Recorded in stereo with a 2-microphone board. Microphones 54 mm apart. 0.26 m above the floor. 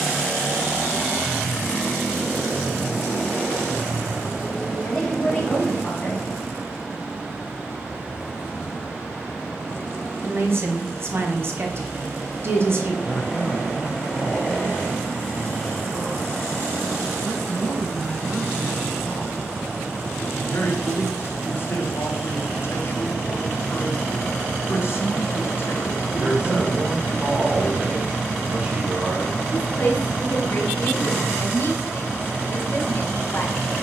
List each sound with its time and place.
4.8 s a woman speaking: 20° left (ahead or behind), 4 m
10.2 s a woman speaking: 50° right (ahead or behind), 1.5 m
13.1 s a man speaking: 5° left (ahead or behind), 1.8 m
17.2 s a woman speaking: 15° right (ahead or behind), 3 m
20.4 s a man speaking: 50° left (ahead or behind), 1.7 m
26.2 s a man speaking: 25° right (ahead or behind), 2.5 m
29.5 s a woman speaking: 35° left (ahead or behind), 2.5 m
31.4 s a woman speaking: 45° left (ahead or behind), 1.7 m